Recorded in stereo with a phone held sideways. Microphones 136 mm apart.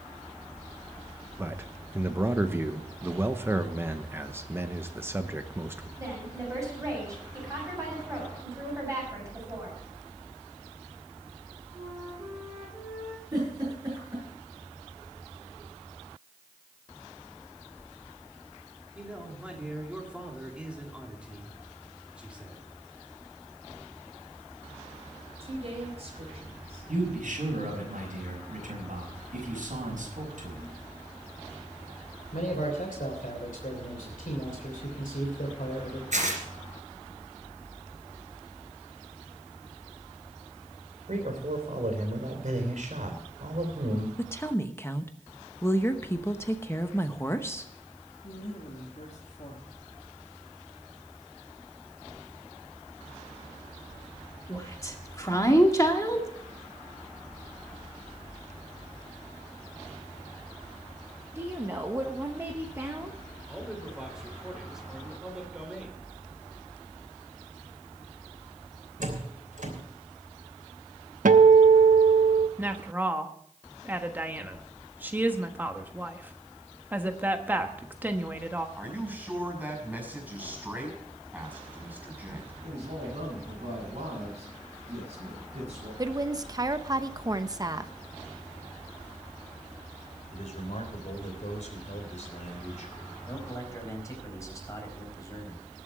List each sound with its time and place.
1.4 s a man speaking: 20° right (ahead or behind), 0.9 m
6.0 s a woman speaking: 25° right (ahead or behind), 7 m
11.7 s a flute: 25° right (ahead or behind), 8 m
13.3 s a giggle: 30° right (ahead or behind), 9.5 m
18.9 s a man speaking: 10° right (ahead or behind), 2.5 m
25.4 s a woman speaking: 50° right (ahead or behind), 4 m
26.9 s a man speaking: 70° right (ahead or behind), 5 m
32.3 s a man speaking: 85° left, 3 m
36.1 s tearing paper: 65° right (ahead or behind), 3 m
41.1 s a man speaking: 65° right (ahead or behind), 3.5 m
44.2 s a woman speaking: 20° left (ahead or behind), 0.9 m
48.2 s a woman speaking: 55° left (ahead or behind), 2 m
54.5 s a woman speaking: 25° left (ahead or behind), 1.9 m
61.4 s a woman speaking: 20° right (ahead or behind), 1.2 m
63.5 s a man speaking: 5° right (ahead or behind), 3.5 m
69.0 s a door slam: 75° right (ahead or behind), 3 m
71.2 s a guitar: 75° right (ahead or behind), 0.6 m
72.6 s a woman speaking: 15° right (ahead or behind), 1.3 m
78.8 s a man speaking: 10° right (ahead or behind), 5.5 m
82.6 s a man speaking: 55° right (ahead or behind), 6.5 m
86.0 s a woman speaking: 30° right (ahead or behind), 0.8 m
90.3 s a man speaking: 60° left (ahead or behind), 3.5 m
93.2 s a man speaking: 25° left (ahead or behind), 4 m